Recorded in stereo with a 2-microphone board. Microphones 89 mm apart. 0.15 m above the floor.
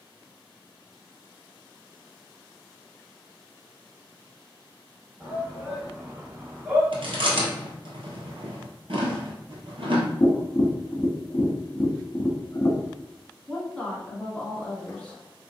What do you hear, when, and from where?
5.2 s a shout: 15° right (ahead or behind), 1.5 m; by 6.8 s 20° right (ahead or behind), 1.2 m
6.9 s chewing: 75° right (ahead or behind), 1.0 m
10.2 s tapping: 35° left (ahead or behind), 0.6 m
13.5 s a woman speaking: 10° left (ahead or behind), 1.0 m